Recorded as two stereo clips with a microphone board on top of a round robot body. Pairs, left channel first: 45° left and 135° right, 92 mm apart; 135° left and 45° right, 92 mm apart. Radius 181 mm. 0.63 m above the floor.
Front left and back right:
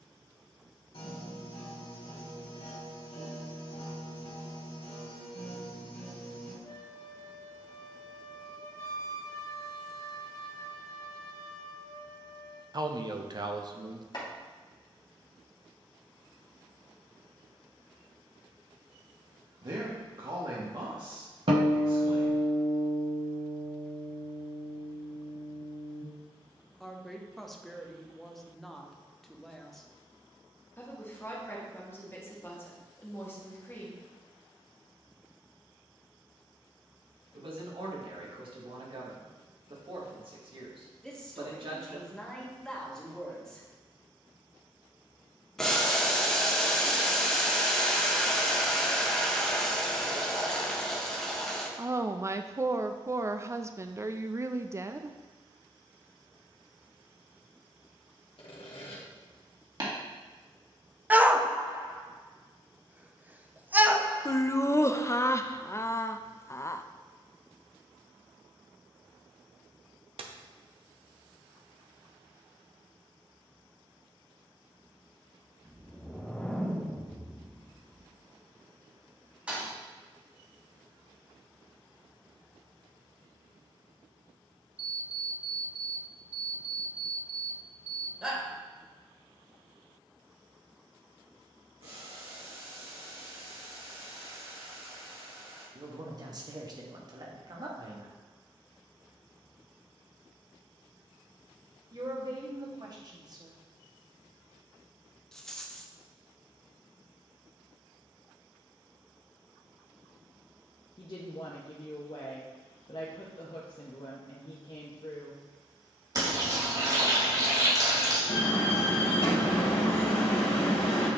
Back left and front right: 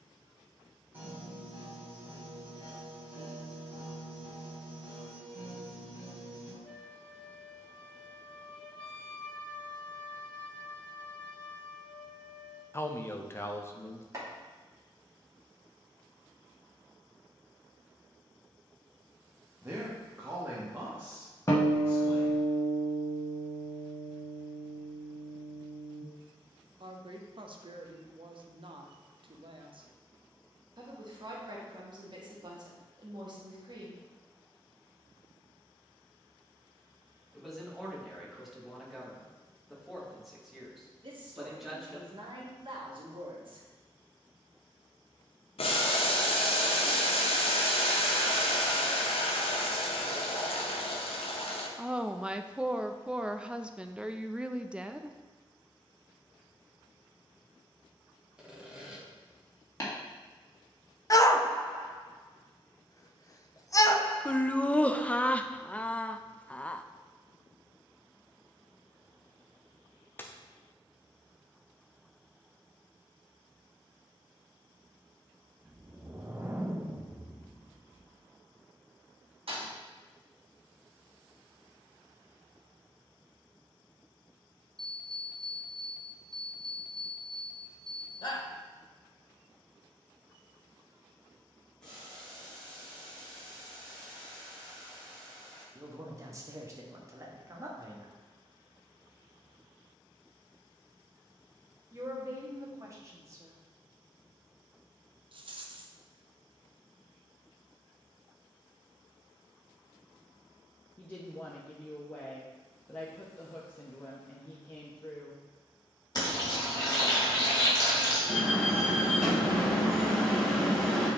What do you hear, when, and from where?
0.9 s a piano: 25° left, 2 m
6.6 s a flute: 95° left, 1.7 m
12.7 s a man speaking: 165° right, 0.9 m
14.1 s chopping: 5° left, 1.9 m
19.6 s a man speaking: 105° right, 1.3 m
21.5 s a guitar: 165° right, 0.7 m
26.8 s a woman speaking: 45° right, 1.0 m
30.8 s a woman speaking: 20° right, 1.8 m
37.3 s a man speaking: 135° right, 2 m
41.0 s a man speaking: 40° right, 2 m
45.6 s boiling: 130° left, 0.9 m
51.8 s a woman speaking: 115° right, 0.5 m
58.4 s sawing: 35° left, 1.4 m
59.8 s tapping: 175° right, 2.5 m
61.1 s a shout: 160° left, 1.0 m
64.2 s laughter: 70° left, 0.6 m
70.2 s a dropped coin: 155° right, 0.6 m
75.6 s a whoosh: 25° right, 0.9 m
79.5 s a thud: 55° right, 1.5 m
84.8 s an alarm clock: 140° right, 0.8 m
88.2 s a shout: 145° left, 1.9 m
91.8 s boiling: 145° right, 3 m
95.8 s a man speaking: 95° right, 1.0 m
101.9 s a woman speaking: 95° right, 1.7 m
105.3 s a rattle: 40° right, 0.9 m
111.0 s a woman speaking: 65° left, 1.1 m
116.2 s frying: straight behind, 3 m
118.3 s a door slam: 55° left, 2 m